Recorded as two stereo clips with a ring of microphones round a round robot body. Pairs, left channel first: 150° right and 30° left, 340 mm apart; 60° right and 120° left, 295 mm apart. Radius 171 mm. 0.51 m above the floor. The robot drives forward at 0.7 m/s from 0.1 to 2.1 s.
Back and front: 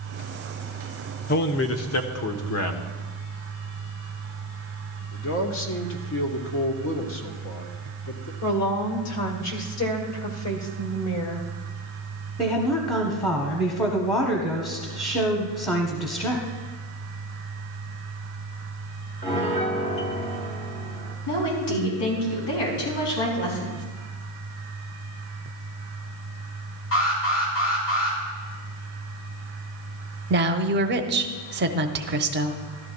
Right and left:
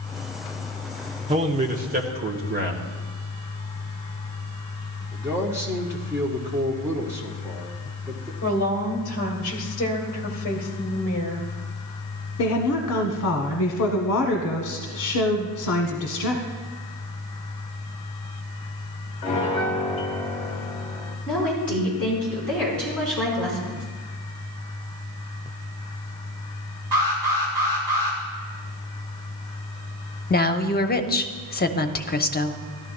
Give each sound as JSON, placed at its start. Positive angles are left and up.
{"t": 1.3, "sound": "a man speaking", "azimuth_deg": 170, "distance_m": 0.8}
{"t": 5.1, "sound": "a man speaking", "azimuth_deg": -165, "distance_m": 1.4}
{"t": 8.4, "sound": "a woman speaking", "azimuth_deg": -120, "distance_m": 2.0}
{"t": 12.4, "sound": "a woman speaking", "azimuth_deg": -75, "distance_m": 1.2}
{"t": 19.2, "sound": "a piano", "azimuth_deg": -100, "distance_m": 1.3}
{"t": 21.3, "sound": "a woman speaking", "azimuth_deg": -145, "distance_m": 5.0}
{"t": 26.9, "sound": "an alarm", "azimuth_deg": 155, "distance_m": 5.0}
{"t": 30.3, "sound": "a woman speaking", "azimuth_deg": -15, "distance_m": 0.9}